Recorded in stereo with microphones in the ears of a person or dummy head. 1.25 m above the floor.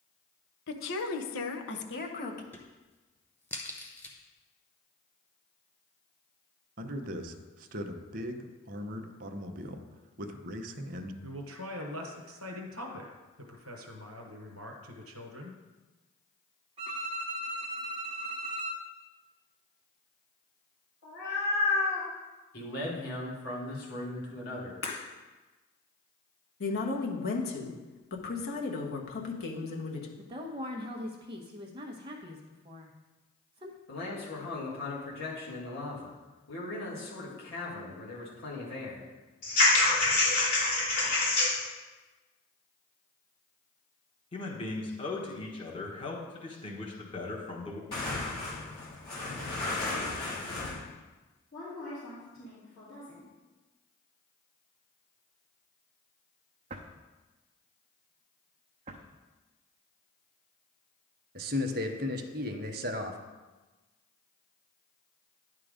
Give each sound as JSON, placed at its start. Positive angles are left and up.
{"t": 0.7, "sound": "a woman speaking", "side_deg": 65, "distance_m": 0.8}
{"t": 2.5, "sound": "a crack", "side_deg": 10, "distance_m": 0.7}
{"t": 6.8, "sound": "a man speaking", "side_deg": -55, "distance_m": 0.7}
{"t": 11.2, "sound": "a man speaking", "side_deg": -75, "distance_m": 0.8}
{"t": 16.8, "sound": "a violin", "side_deg": -30, "distance_m": 0.8}
{"t": 21.0, "sound": "a cat meowing", "side_deg": 60, "distance_m": 3.0}
{"t": 22.5, "sound": "a man speaking", "side_deg": 65, "distance_m": 2.5}
{"t": 24.8, "sound": "breaking glass", "side_deg": 50, "distance_m": 2.0}
{"t": 26.6, "sound": "a woman speaking", "side_deg": 50, "distance_m": 1.2}
{"t": 30.2, "sound": "a woman speaking", "side_deg": -30, "distance_m": 0.9}
{"t": 33.9, "sound": "a man speaking", "side_deg": 70, "distance_m": 1.8}
{"t": 39.4, "sound": "scissors", "side_deg": 75, "distance_m": 3.5}
{"t": 44.3, "sound": "a man speaking", "side_deg": 20, "distance_m": 1.3}
{"t": 47.9, "sound": "tearing paper", "side_deg": 30, "distance_m": 3.0}
{"t": 51.5, "sound": "a woman speaking", "side_deg": 40, "distance_m": 2.5}
{"t": 56.7, "sound": "a drawer", "side_deg": -30, "distance_m": 0.7}
{"t": 61.4, "sound": "a man speaking", "side_deg": -50, "distance_m": 0.7}